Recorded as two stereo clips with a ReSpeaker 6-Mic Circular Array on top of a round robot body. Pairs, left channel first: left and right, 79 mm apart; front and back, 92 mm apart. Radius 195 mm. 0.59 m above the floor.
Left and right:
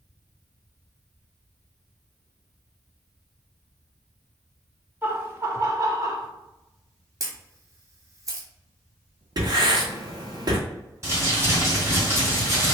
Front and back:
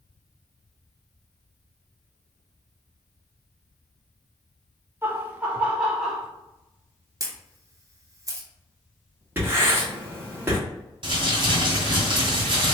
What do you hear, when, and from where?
5.0 s laughter: 135° right, 1.2 m; by 6.3 s 95° right, 1.5 m
7.2 s a camera shutter: 130° right, 1.2 m
9.4 s writing: 115° right, 1.9 m
11.0 s crumpling: 145° right, 1.6 m